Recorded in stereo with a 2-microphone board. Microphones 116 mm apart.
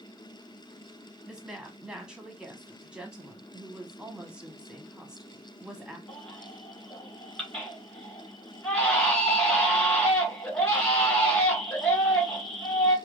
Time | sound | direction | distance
1.3 | a woman speaking | 10° right (ahead or behind) | 1.2 m
6.1 | a baby crying | 10° left (ahead or behind) | 1.9 m